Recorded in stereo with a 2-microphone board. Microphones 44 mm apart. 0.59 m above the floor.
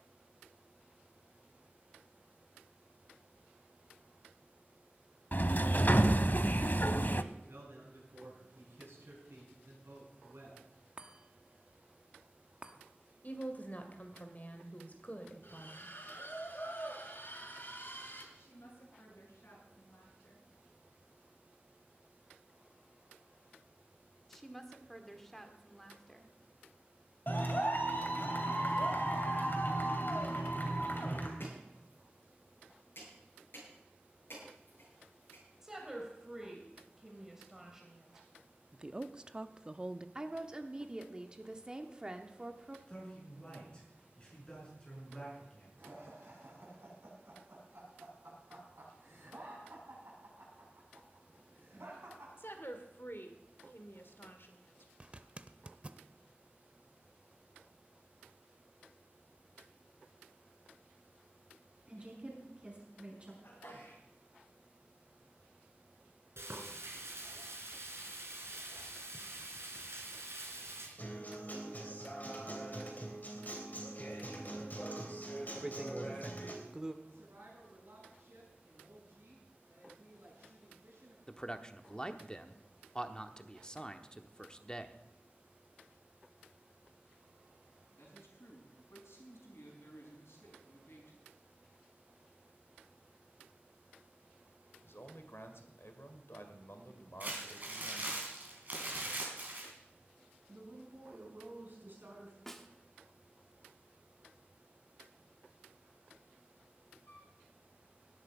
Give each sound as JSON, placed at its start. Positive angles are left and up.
{"t": 5.3, "sound": "a sliding door", "side_deg": 50, "distance_m": 0.7}
{"t": 7.3, "sound": "a man speaking", "side_deg": -80, "distance_m": 7.0}
{"t": 11.0, "sound": "a chime", "side_deg": -25, "distance_m": 1.1}
{"t": 13.2, "sound": "a woman speaking", "side_deg": 40, "distance_m": 2.0}
{"t": 15.4, "sound": "a splash", "side_deg": 55, "distance_m": 2.5}
{"t": 18.3, "sound": "a woman speaking", "side_deg": 65, "distance_m": 7.5}
{"t": 24.3, "sound": "a woman speaking", "side_deg": 5, "distance_m": 1.7}
{"t": 27.3, "sound": "a clap", "side_deg": 50, "distance_m": 3.0}
{"t": 31.4, "sound": "chopping", "side_deg": 60, "distance_m": 10.0}
{"t": 35.6, "sound": "a woman speaking", "side_deg": -10, "distance_m": 2.5}
{"t": 38.7, "sound": "a woman speaking", "side_deg": -20, "distance_m": 0.6}
{"t": 40.1, "sound": "a woman speaking", "side_deg": -20, "distance_m": 1.3}
{"t": 42.9, "sound": "a man speaking", "side_deg": 25, "distance_m": 6.5}
{"t": 45.8, "sound": "laughter", "side_deg": -70, "distance_m": 6.5}
{"t": 52.4, "sound": "a woman speaking", "side_deg": 60, "distance_m": 1.8}
{"t": 55.0, "sound": "a zipper", "side_deg": -30, "distance_m": 0.7}
{"t": 61.9, "sound": "a woman speaking", "side_deg": -30, "distance_m": 5.5}
{"t": 63.4, "sound": "a sneeze", "side_deg": 60, "distance_m": 4.0}
{"t": 66.4, "sound": "frying", "side_deg": -85, "distance_m": 3.0}
{"t": 71.0, "sound": "a guitar", "side_deg": 40, "distance_m": 3.0}
{"t": 75.5, "sound": "a man speaking", "side_deg": -20, "distance_m": 1.2}
{"t": 77.0, "sound": "a woman speaking", "side_deg": -80, "distance_m": 8.5}
{"t": 81.3, "sound": "a man speaking", "side_deg": 20, "distance_m": 0.9}
{"t": 87.9, "sound": "a man speaking", "side_deg": 80, "distance_m": 5.0}
{"t": 94.8, "sound": "a man speaking", "side_deg": 65, "distance_m": 2.0}
{"t": 97.2, "sound": "crumpling", "side_deg": -45, "distance_m": 4.0}
{"t": 100.5, "sound": "a woman speaking", "side_deg": -50, "distance_m": 5.0}
{"t": 102.5, "sound": "a snare drum", "side_deg": 5, "distance_m": 1.0}
{"t": 107.1, "sound": "a flute", "side_deg": 55, "distance_m": 2.5}